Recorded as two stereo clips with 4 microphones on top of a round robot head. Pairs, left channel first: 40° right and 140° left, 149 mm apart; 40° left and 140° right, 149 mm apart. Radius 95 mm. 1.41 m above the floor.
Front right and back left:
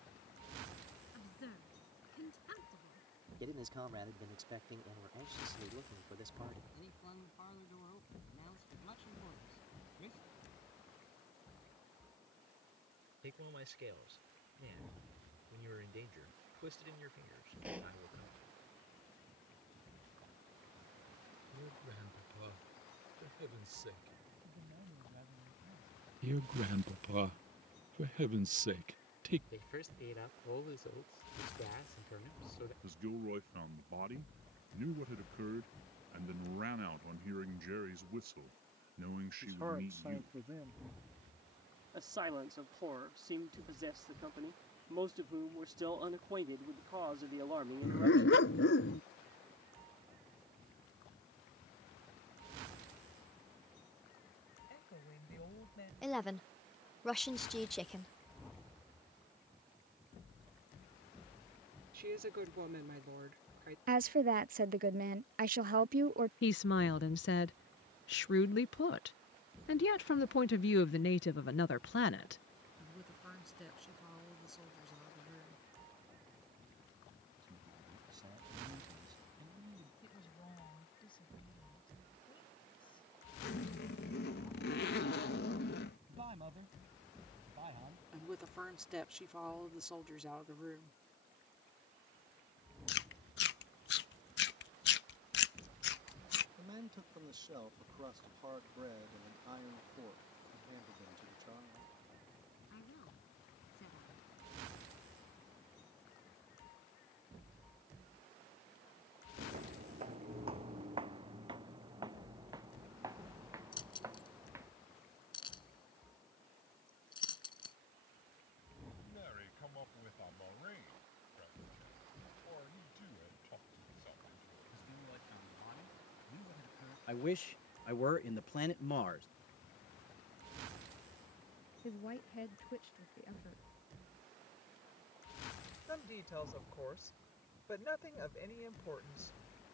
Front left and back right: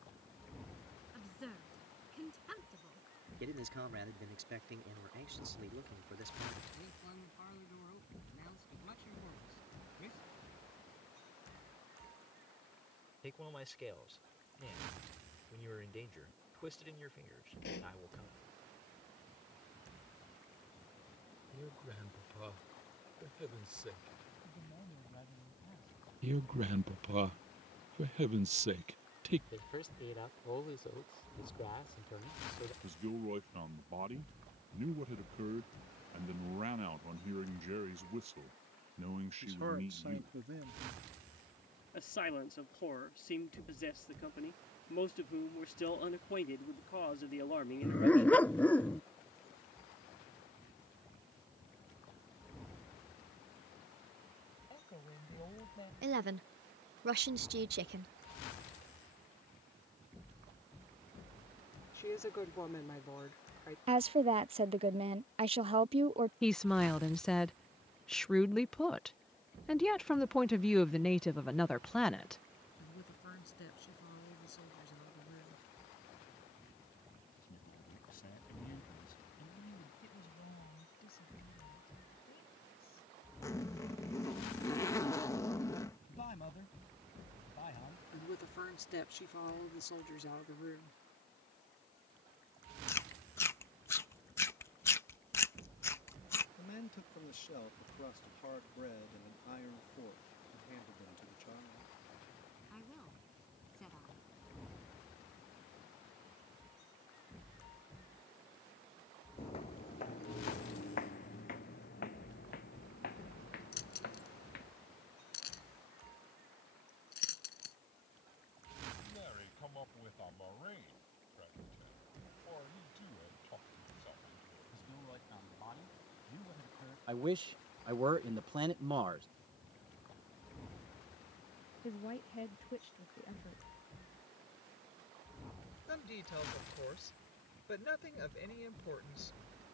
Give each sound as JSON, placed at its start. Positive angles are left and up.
{"t": 1.1, "sound": "a woman speaking", "azimuth_deg": -50}
{"t": 3.4, "sound": "a man speaking", "azimuth_deg": -155}
{"t": 6.7, "sound": "a man speaking", "azimuth_deg": 15}
{"t": 13.2, "sound": "a man speaking", "azimuth_deg": 130}
{"t": 17.6, "sound": "a pop", "azimuth_deg": 60}
{"t": 21.5, "sound": "a man speaking", "azimuth_deg": 135}
{"t": 24.4, "sound": "a woman speaking", "azimuth_deg": 105}
{"t": 26.2, "sound": "a man speaking", "azimuth_deg": 175}
{"t": 29.5, "sound": "a man speaking", "azimuth_deg": -20}
{"t": 32.8, "sound": "a man speaking", "azimuth_deg": 170}
{"t": 39.4, "sound": "a man speaking", "azimuth_deg": -145}
{"t": 41.9, "sound": "a man speaking", "azimuth_deg": 75}
{"t": 47.8, "sound": "a dog barking", "azimuth_deg": -40}
{"t": 54.7, "sound": "a woman speaking", "azimuth_deg": -20}
{"t": 56.0, "sound": "a woman speaking", "azimuth_deg": -130}
{"t": 61.9, "sound": "a woman speaking", "azimuth_deg": 115}
{"t": 63.9, "sound": "a woman speaking", "azimuth_deg": 170}
{"t": 66.4, "sound": "a woman speaking", "azimuth_deg": -45}
{"t": 72.8, "sound": "a woman speaking", "azimuth_deg": 50}
{"t": 77.4, "sound": "a man speaking", "azimuth_deg": 75}
{"t": 80.0, "sound": "a woman speaking", "azimuth_deg": 20}
{"t": 83.4, "sound": "a zipper", "azimuth_deg": -30}
{"t": 86.1, "sound": "a man speaking", "azimuth_deg": 85}
{"t": 88.1, "sound": "a woman speaking", "azimuth_deg": 55}
{"t": 92.9, "sound": "chewing", "azimuth_deg": -30}
{"t": 96.6, "sound": "a man speaking", "azimuth_deg": 75}
{"t": 102.7, "sound": "a woman speaking", "azimuth_deg": -45}
{"t": 109.4, "sound": "footsteps", "azimuth_deg": 95}
{"t": 113.7, "sound": "keys jangling", "azimuth_deg": 20}
{"t": 119.0, "sound": "a man speaking", "azimuth_deg": -10}
{"t": 124.7, "sound": "a man speaking", "azimuth_deg": -25}
{"t": 127.1, "sound": "a man speaking", "azimuth_deg": -80}
{"t": 131.8, "sound": "a woman speaking", "azimuth_deg": -5}
{"t": 135.9, "sound": "a woman speaking", "azimuth_deg": 35}